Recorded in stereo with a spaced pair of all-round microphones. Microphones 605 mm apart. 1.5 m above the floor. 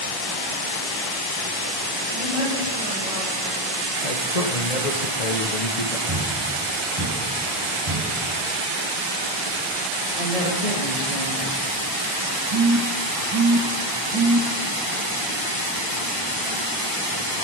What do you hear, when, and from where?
2.1 s a woman speaking: 85° left, 5.5 m
4.0 s a man speaking: 85° left, 1.3 m
6.1 s a thud: 35° right (ahead or behind), 4 m
10.2 s a woman speaking: 80° left, 2.5 m
12.5 s a phone buzzing: 35° right (ahead or behind), 1.1 m